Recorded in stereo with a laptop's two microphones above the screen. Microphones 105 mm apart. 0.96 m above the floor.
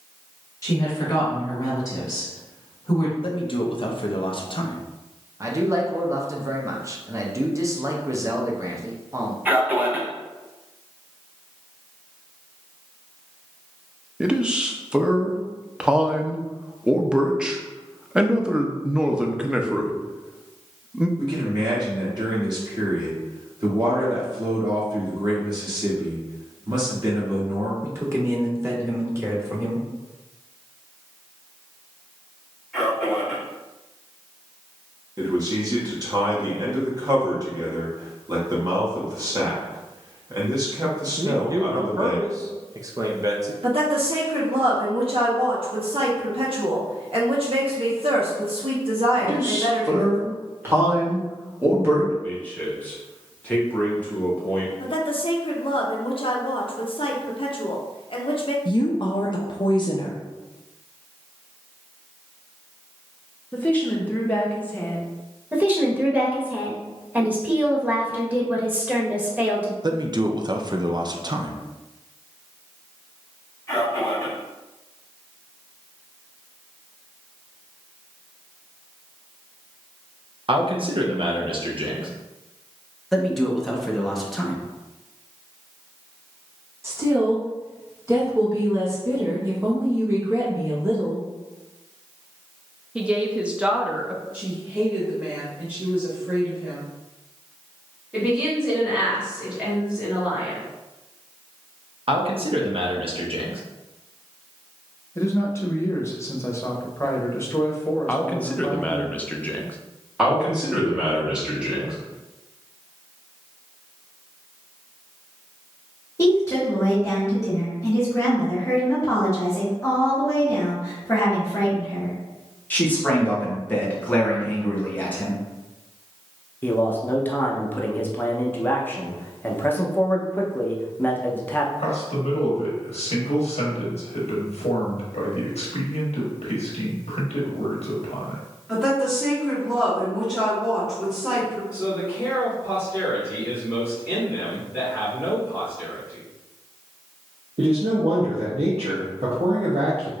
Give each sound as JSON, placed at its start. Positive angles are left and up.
{"t": 0.6, "sound": "a woman speaking", "side_deg": 35, "distance_m": 1.7}
{"t": 3.2, "sound": "a man speaking", "side_deg": 55, "distance_m": 0.6}
{"t": 5.4, "sound": "a man speaking", "side_deg": -30, "distance_m": 0.6}
{"t": 9.4, "sound": "a man speaking", "side_deg": -20, "distance_m": 0.7}
{"t": 14.2, "sound": "a man speaking", "side_deg": -10, "distance_m": 0.7}
{"t": 21.2, "sound": "a man speaking", "side_deg": -45, "distance_m": 1.8}
{"t": 27.8, "sound": "a man speaking", "side_deg": -25, "distance_m": 1.3}
{"t": 32.7, "sound": "a man speaking", "side_deg": 5, "distance_m": 1.8}
{"t": 35.2, "sound": "a man speaking", "side_deg": -35, "distance_m": 1.2}
{"t": 41.2, "sound": "a man speaking", "side_deg": -35, "distance_m": 0.6}
{"t": 43.6, "sound": "a woman speaking", "side_deg": -60, "distance_m": 1.3}
{"t": 49.2, "sound": "a man speaking", "side_deg": -20, "distance_m": 1.3}
{"t": 52.2, "sound": "a man speaking", "side_deg": 15, "distance_m": 1.1}
{"t": 54.8, "sound": "a woman speaking", "side_deg": 55, "distance_m": 0.9}
{"t": 58.6, "sound": "a woman speaking", "side_deg": 45, "distance_m": 0.6}
{"t": 63.5, "sound": "a woman speaking", "side_deg": 15, "distance_m": 0.6}
{"t": 65.5, "sound": "a woman speaking", "side_deg": -15, "distance_m": 1.3}
{"t": 69.8, "sound": "a man speaking", "side_deg": -45, "distance_m": 0.5}
{"t": 73.7, "sound": "a man speaking", "side_deg": 30, "distance_m": 1.5}
{"t": 80.5, "sound": "a man speaking", "side_deg": -55, "distance_m": 0.9}
{"t": 83.1, "sound": "a man speaking", "side_deg": 0, "distance_m": 0.8}
{"t": 86.8, "sound": "a woman speaking", "side_deg": -25, "distance_m": 1.2}
{"t": 93.0, "sound": "a woman speaking", "side_deg": -10, "distance_m": 0.7}
{"t": 94.3, "sound": "a woman speaking", "side_deg": -20, "distance_m": 1.4}
{"t": 98.1, "sound": "a woman speaking", "side_deg": -10, "distance_m": 1.7}
{"t": 102.1, "sound": "a man speaking", "side_deg": -60, "distance_m": 1.0}
{"t": 105.2, "sound": "a man speaking", "side_deg": 25, "distance_m": 0.9}
{"t": 108.1, "sound": "a man speaking", "side_deg": 15, "distance_m": 0.6}
{"t": 110.2, "sound": "a man speaking", "side_deg": -10, "distance_m": 1.4}
{"t": 116.2, "sound": "a woman speaking", "side_deg": 30, "distance_m": 1.5}
{"t": 122.7, "sound": "a man speaking", "side_deg": 15, "distance_m": 0.9}
{"t": 126.6, "sound": "a man speaking", "side_deg": 15, "distance_m": 0.8}
{"t": 131.8, "sound": "a man speaking", "side_deg": 80, "distance_m": 1.3}
{"t": 138.7, "sound": "a woman speaking", "side_deg": 0, "distance_m": 1.6}
{"t": 141.7, "sound": "a man speaking", "side_deg": -10, "distance_m": 1.8}
{"t": 147.6, "sound": "a man speaking", "side_deg": -70, "distance_m": 0.8}